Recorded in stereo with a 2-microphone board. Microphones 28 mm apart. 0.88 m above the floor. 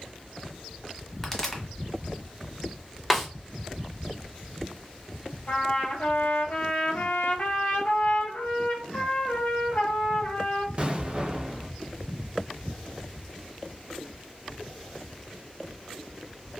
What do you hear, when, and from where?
1.2 s a pop: 5° left (ahead or behind), 0.9 m
3.1 s a snare drum: centre (ahead or behind), 0.6 m
5.5 s a trumpet: 60° left (ahead or behind), 0.9 m
10.8 s an explosion: 40° right (ahead or behind), 0.5 m